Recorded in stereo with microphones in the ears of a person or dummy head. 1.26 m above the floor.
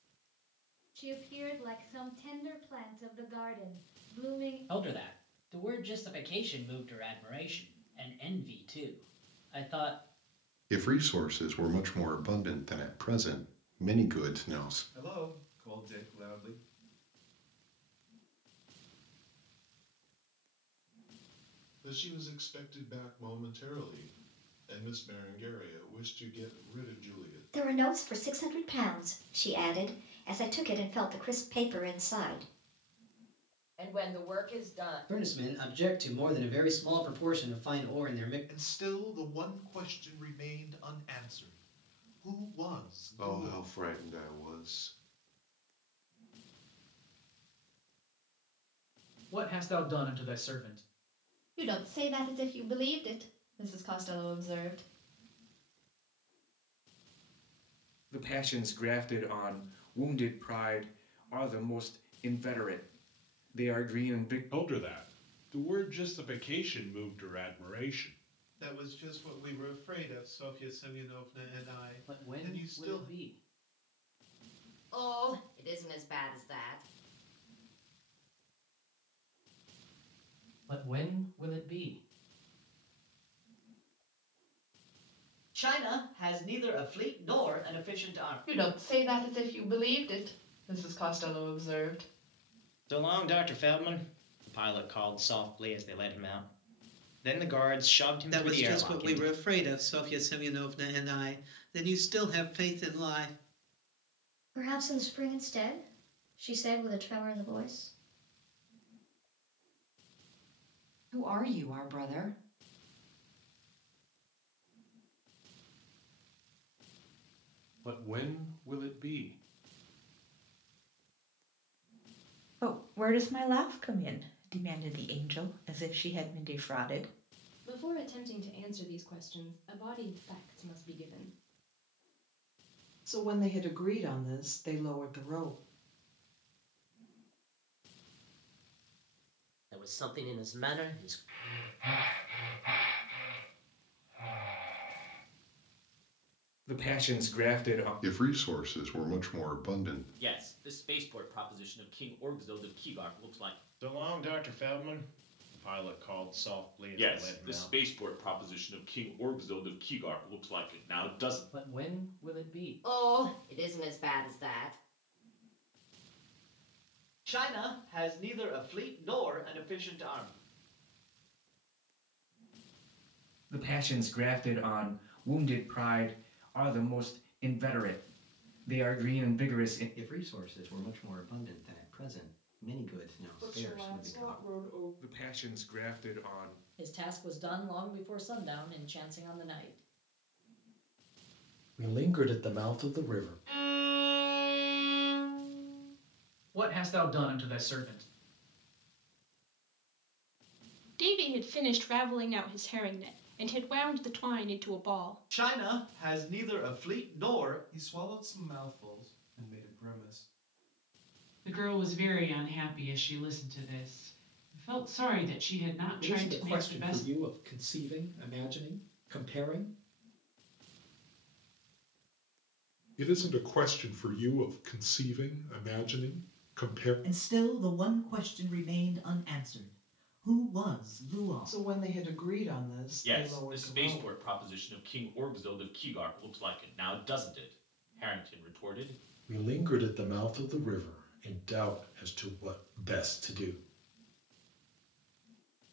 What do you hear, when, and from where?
0.9 s a woman speaking: 65° right (ahead or behind), 1.7 m
4.7 s a man speaking: 5° right (ahead or behind), 1.4 m
10.7 s a man speaking: 65° right (ahead or behind), 0.6 m
14.9 s a man speaking: 15° right (ahead or behind), 1.1 m
21.8 s a man speaking: 15° right (ahead or behind), 1.2 m
27.5 s a woman speaking: 45° right (ahead or behind), 1.1 m
33.8 s a woman speaking: 5° right (ahead or behind), 1.3 m
35.1 s a man speaking: 70° right (ahead or behind), 0.8 m
38.5 s a man speaking: 70° left (ahead or behind), 0.8 m
43.2 s a man speaking: 40° left (ahead or behind), 0.5 m
49.3 s a man speaking: 20° left (ahead or behind), 1.2 m
51.6 s a woman speaking: 25° right (ahead or behind), 0.8 m
58.1 s a man speaking: 45° left (ahead or behind), 0.7 m
64.5 s a man speaking: 5° left (ahead or behind), 0.6 m
68.6 s a man speaking: 30° right (ahead or behind), 1.4 m
72.1 s a man speaking: 5° right (ahead or behind), 0.7 m
74.9 s a woman speaking: 55° left (ahead or behind), 0.6 m
80.7 s a man speaking: 60° right (ahead or behind), 1.5 m
85.5 s a man speaking: 65° right (ahead or behind), 1.4 m
88.5 s a woman speaking: centre (ahead or behind), 1.3 m
92.9 s a man speaking: 55° left (ahead or behind), 0.6 m
98.3 s a man speaking: 50° right (ahead or behind), 0.6 m
104.5 s a woman speaking: 70° right (ahead or behind), 1.3 m
111.1 s a woman speaking: 60° right (ahead or behind), 0.9 m
117.8 s a man speaking: 15° right (ahead or behind), 0.6 m
122.6 s a woman speaking: 15° right (ahead or behind), 0.5 m
127.7 s a woman speaking: 30° left (ahead or behind), 0.6 m
133.1 s a woman speaking: centre (ahead or behind), 1.3 m
139.7 s a man speaking: 55° right (ahead or behind), 0.6 m
141.3 s breathing: 20° right (ahead or behind), 1.6 m
146.7 s a man speaking: 40° left (ahead or behind), 0.7 m
148.0 s a man speaking: centre (ahead or behind), 0.6 m
150.2 s a man speaking: 15° right (ahead or behind), 0.6 m
153.8 s a man speaking: 50° right (ahead or behind), 0.9 m
157.0 s a man speaking: 15° left (ahead or behind), 0.6 m
161.5 s a man speaking: 20° left (ahead or behind), 0.9 m
162.8 s a woman speaking: 30° left (ahead or behind), 0.6 m
167.3 s a man speaking: 30° right (ahead or behind), 1.0 m
173.5 s a man speaking: 60° right (ahead or behind), 1.7 m
179.9 s a man speaking: 5° left (ahead or behind), 1.5 m
183.4 s a woman speaking: 30° right (ahead or behind), 1.2 m
185.0 s a man speaking: 55° left (ahead or behind), 0.6 m
186.8 s a man speaking: 25° right (ahead or behind), 0.6 m
191.8 s a man speaking: 15° right (ahead or behind), 0.6 m
193.5 s a violin: 55° right (ahead or behind), 1.7 m
196.5 s a man speaking: 60° right (ahead or behind), 1.2 m
201.0 s a woman speaking: 70° right (ahead or behind), 0.6 m
205.3 s a man speaking: 65° right (ahead or behind), 0.9 m
207.7 s a man speaking: 35° right (ahead or behind), 1.4 m
211.4 s a woman speaking: 55° right (ahead or behind), 1.6 m
216.0 s a man speaking: 45° right (ahead or behind), 0.6 m
223.0 s a man speaking: 60° left (ahead or behind), 0.6 m
227.0 s a man speaking: 65° right (ahead or behind), 1.8 m
231.4 s a woman speaking: 5° left (ahead or behind), 0.9 m
233.0 s a man speaking: 55° right (ahead or behind), 1.1 m
239.3 s a man speaking: 50° right (ahead or behind), 0.9 m